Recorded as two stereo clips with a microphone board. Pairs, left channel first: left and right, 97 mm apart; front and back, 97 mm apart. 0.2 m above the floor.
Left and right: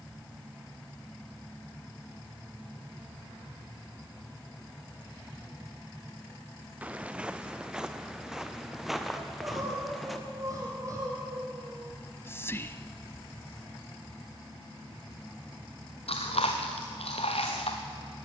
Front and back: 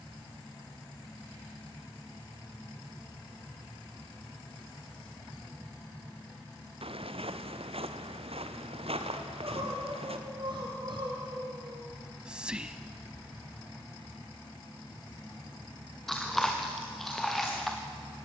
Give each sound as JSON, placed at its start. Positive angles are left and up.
{"t": 6.8, "sound": "footsteps", "azimuth_deg": -165, "distance_m": 1.4}
{"t": 9.2, "sound": "crying", "azimuth_deg": -145, "distance_m": 7.5}
{"t": 11.9, "sound": "whispering", "azimuth_deg": 110, "distance_m": 1.1}
{"t": 16.1, "sound": "chewing", "azimuth_deg": 85, "distance_m": 3.5}